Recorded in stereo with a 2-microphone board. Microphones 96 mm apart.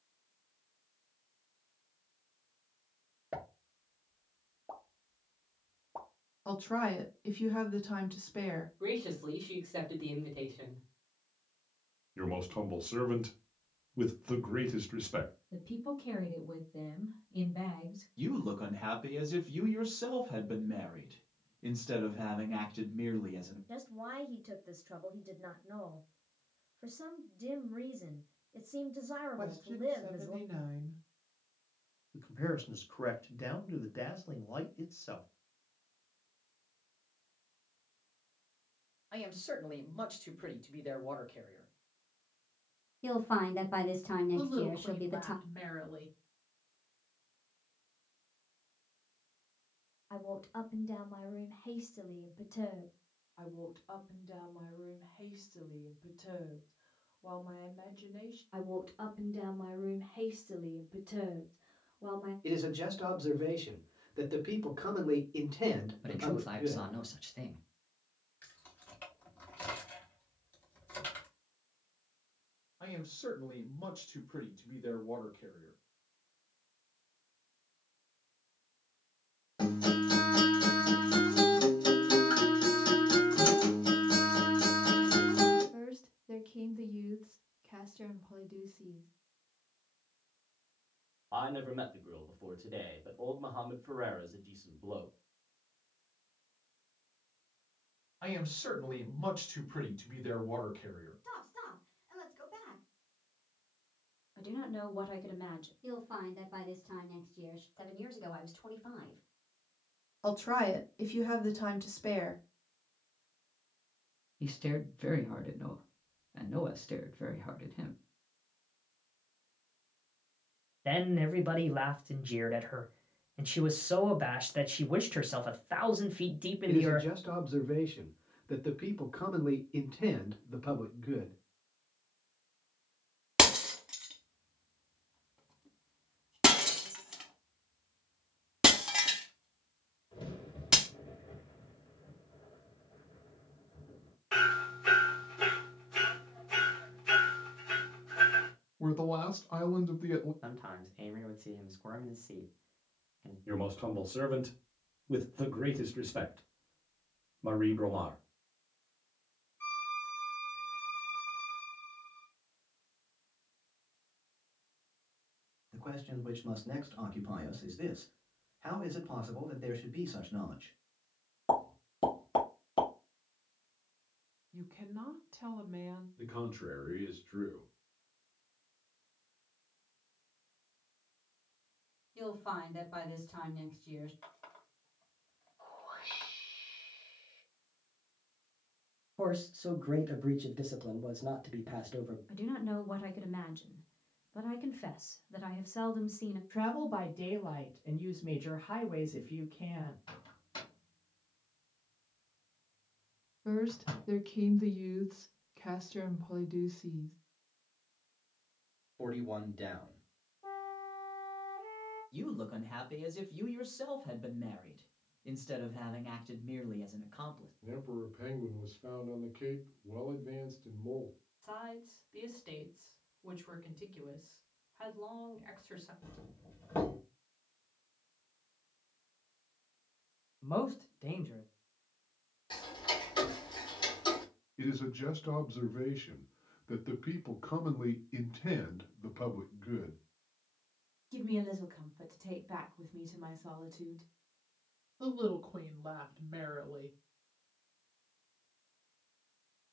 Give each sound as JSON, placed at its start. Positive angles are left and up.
{"t": 3.3, "sound": "a pop", "side_deg": -15, "distance_m": 0.6}
{"t": 6.5, "sound": "a woman speaking", "side_deg": 20, "distance_m": 0.8}
{"t": 8.8, "sound": "a man speaking", "side_deg": -35, "distance_m": 1.3}
{"t": 12.2, "sound": "a man speaking", "side_deg": -10, "distance_m": 0.7}
{"t": 15.5, "sound": "a woman speaking", "side_deg": 45, "distance_m": 1.1}
{"t": 18.2, "sound": "a man speaking", "side_deg": -5, "distance_m": 0.7}
{"t": 23.7, "sound": "a woman speaking", "side_deg": -25, "distance_m": 0.6}
{"t": 29.4, "sound": "a woman speaking", "side_deg": -25, "distance_m": 0.7}
{"t": 32.1, "sound": "a man speaking", "side_deg": 30, "distance_m": 0.7}
{"t": 39.1, "sound": "a man speaking", "side_deg": 10, "distance_m": 1.2}
{"t": 43.0, "sound": "a woman speaking", "side_deg": 20, "distance_m": 0.7}
{"t": 44.4, "sound": "a woman speaking", "side_deg": 20, "distance_m": 1.3}
{"t": 50.1, "sound": "a woman speaking", "side_deg": 30, "distance_m": 0.6}
{"t": 53.4, "sound": "a woman speaking", "side_deg": 40, "distance_m": 1.5}
{"t": 58.5, "sound": "a woman speaking", "side_deg": -10, "distance_m": 1.1}
{"t": 62.4, "sound": "a man speaking", "side_deg": -40, "distance_m": 1.1}
{"t": 66.0, "sound": "a man speaking", "side_deg": 0, "distance_m": 0.8}
{"t": 68.4, "sound": "keys jangling", "side_deg": 20, "distance_m": 0.9}
{"t": 72.8, "sound": "a man speaking", "side_deg": 35, "distance_m": 1.0}
{"t": 79.6, "sound": "a guitar", "side_deg": 55, "distance_m": 1.4}
{"t": 85.7, "sound": "a woman speaking", "side_deg": -10, "distance_m": 0.7}
{"t": 91.3, "sound": "a man speaking", "side_deg": -30, "distance_m": 0.9}
{"t": 98.2, "sound": "a man speaking", "side_deg": 10, "distance_m": 1.8}
{"t": 101.2, "sound": "a woman speaking", "side_deg": 20, "distance_m": 1.6}
{"t": 104.4, "sound": "a woman speaking", "side_deg": 45, "distance_m": 0.8}
{"t": 105.8, "sound": "a woman speaking", "side_deg": -25, "distance_m": 1.1}
{"t": 107.8, "sound": "a woman speaking", "side_deg": 55, "distance_m": 1.4}
{"t": 110.2, "sound": "a woman speaking", "side_deg": 30, "distance_m": 0.9}
{"t": 114.4, "sound": "a man speaking", "side_deg": 15, "distance_m": 0.6}
{"t": 120.8, "sound": "a man speaking", "side_deg": -15, "distance_m": 0.6}
{"t": 126.7, "sound": "a man speaking", "side_deg": 15, "distance_m": 1.3}
{"t": 133.4, "sound": "breaking glass", "side_deg": -10, "distance_m": 0.6}
{"t": 140.1, "sound": "a crack", "side_deg": 55, "distance_m": 1.0}
{"t": 144.3, "sound": "hammering", "side_deg": 5, "distance_m": 1.1}
{"t": 148.8, "sound": "a woman speaking", "side_deg": 15, "distance_m": 0.6}
{"t": 150.4, "sound": "a man speaking", "side_deg": -10, "distance_m": 0.6}
{"t": 153.5, "sound": "a man speaking", "side_deg": -20, "distance_m": 0.8}
{"t": 159.6, "sound": "a violin", "side_deg": 25, "distance_m": 0.8}
{"t": 165.7, "sound": "a man speaking", "side_deg": -20, "distance_m": 1.2}
{"t": 171.5, "sound": "a pop", "side_deg": 60, "distance_m": 0.8}
{"t": 174.5, "sound": "a woman speaking", "side_deg": -20, "distance_m": 0.6}
{"t": 176.2, "sound": "a man speaking", "side_deg": -20, "distance_m": 1.1}
{"t": 182.2, "sound": "a woman speaking", "side_deg": 15, "distance_m": 1.6}
{"t": 184.2, "sound": "a running tap", "side_deg": 15, "distance_m": 1.3}
{"t": 185.6, "sound": "a whoosh", "side_deg": 50, "distance_m": 1.6}
{"t": 189.2, "sound": "a man speaking", "side_deg": -15, "distance_m": 0.7}
{"t": 192.3, "sound": "a woman speaking", "side_deg": 25, "distance_m": 0.6}
{"t": 196.5, "sound": "a woman speaking", "side_deg": 25, "distance_m": 0.8}
{"t": 200.1, "sound": "a microwave", "side_deg": 60, "distance_m": 1.5}
{"t": 203.4, "sound": "a woman speaking", "side_deg": 5, "distance_m": 0.5}
{"t": 209.0, "sound": "a man speaking", "side_deg": 15, "distance_m": 1.1}
{"t": 210.4, "sound": "a flute", "side_deg": 60, "distance_m": 1.2}
{"t": 212.1, "sound": "a man speaking", "side_deg": 0, "distance_m": 0.7}
{"t": 217.6, "sound": "a man speaking", "side_deg": -15, "distance_m": 0.8}
{"t": 221.4, "sound": "a woman speaking", "side_deg": -10, "distance_m": 1.5}
{"t": 226.0, "sound": "a doorbell", "side_deg": 20, "distance_m": 1.2}
{"t": 230.4, "sound": "a man speaking", "side_deg": 25, "distance_m": 0.6}
{"t": 232.5, "sound": "ticking", "side_deg": 60, "distance_m": 0.9}
{"t": 234.6, "sound": "a man speaking", "side_deg": 30, "distance_m": 0.7}
{"t": 241.1, "sound": "a woman speaking", "side_deg": -35, "distance_m": 1.0}
{"t": 245.0, "sound": "a woman speaking", "side_deg": -45, "distance_m": 0.9}